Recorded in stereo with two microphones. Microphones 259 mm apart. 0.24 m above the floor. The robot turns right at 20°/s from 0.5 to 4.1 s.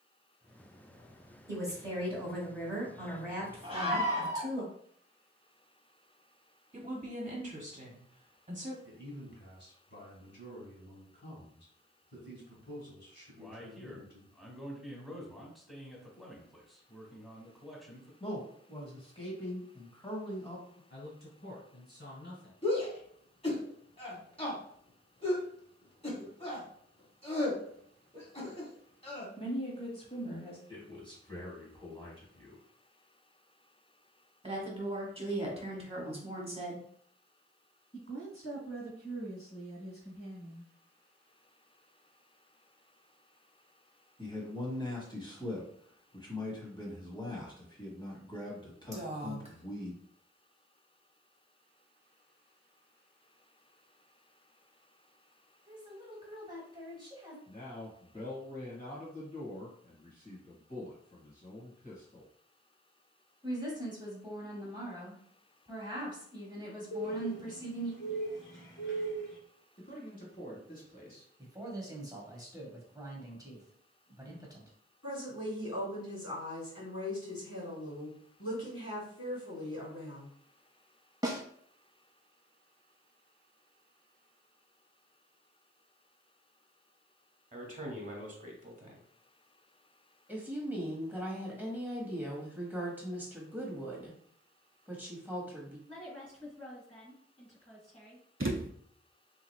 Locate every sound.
1.5 s a woman speaking: 155° left, 1.7 m; by 4.6 s 150° right, 1.7 m
3.6 s a scream: 25° right (ahead or behind), 1.7 m
6.7 s a woman speaking: 30° right (ahead or behind), 1.4 m
8.8 s a man speaking: 40° left (ahead or behind), 2.0 m
13.4 s a man speaking: centre (ahead or behind), 1.3 m
18.2 s a man speaking: 20° left (ahead or behind), 1.5 m
20.9 s a man speaking: 50° left (ahead or behind), 2 m
22.6 s a shout: 25° left (ahead or behind), 1.5 m
29.4 s a woman speaking: 25° left (ahead or behind), 1.2 m
30.7 s a man speaking: 20° left (ahead or behind), 1.9 m
34.4 s a woman speaking: 25° right (ahead or behind), 1.4 m
37.9 s a woman speaking: 30° left (ahead or behind), 2.0 m
44.2 s a man speaking: 20° left (ahead or behind), 1.3 m
48.9 s a woman speaking: 25° right (ahead or behind), 1.1 m
55.7 s a woman speaking: 20° right (ahead or behind), 1.6 m
57.5 s a man speaking: 35° left (ahead or behind), 1.4 m
63.4 s a woman speaking: 15° right (ahead or behind), 1.5 m
66.9 s a bird: 50° left (ahead or behind), 1.4 m
69.8 s a man speaking: 35° left (ahead or behind), 1.6 m
71.4 s a man speaking: 15° right (ahead or behind), 1.1 m
75.0 s a woman speaking: 60° left (ahead or behind), 1.9 m
81.2 s a snare drum: 15° right (ahead or behind), 0.6 m
87.5 s a man speaking: 30° right (ahead or behind), 1.2 m
90.3 s a woman speaking: 5° right (ahead or behind), 1.0 m
95.9 s a woman speaking: 25° left (ahead or behind), 1.9 m
98.4 s a thud: 50° right (ahead or behind), 0.6 m